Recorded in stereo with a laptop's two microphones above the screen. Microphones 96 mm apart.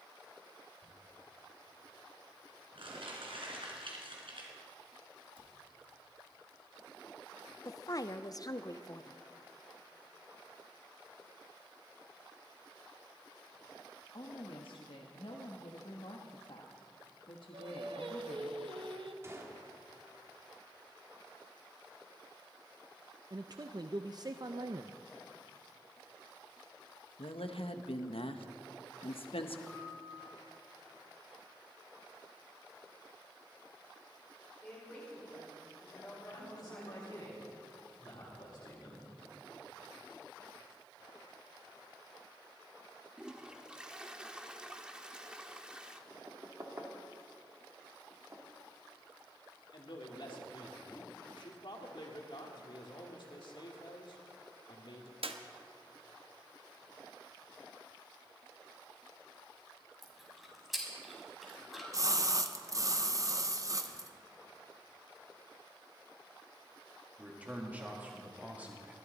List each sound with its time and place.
0.8 s crumpling: 70° right (ahead or behind), 3 m
5.4 s a cupboard door: 75° right (ahead or behind), 2 m
7.7 s a woman speaking: 40° left (ahead or behind), 0.6 m
14.1 s a woman speaking: 65° left (ahead or behind), 1.2 m
17.5 s singing: 65° right (ahead or behind), 1.0 m
19.2 s a gunshot: 30° right (ahead or behind), 1.6 m
23.3 s a man speaking: 45° right (ahead or behind), 0.5 m
27.2 s a woman speaking: 75° left (ahead or behind), 0.8 m
29.7 s a piano: 25° left (ahead or behind), 5.5 m
34.6 s a woman speaking: 10° left (ahead or behind), 4.5 m
36.3 s a man speaking: 45° left (ahead or behind), 3 m
43.2 s a toilet flushing: 10° right (ahead or behind), 0.7 m
46.1 s knocking: 35° right (ahead or behind), 1.9 m
49.7 s a man speaking: 60° left (ahead or behind), 2 m
55.2 s a clap: 80° right, 1.0 m
60.0 s chewing: centre (ahead or behind), 4 m
61.9 s a splash: 40° right (ahead or behind), 0.7 m
67.2 s a man speaking: 15° right (ahead or behind), 1.8 m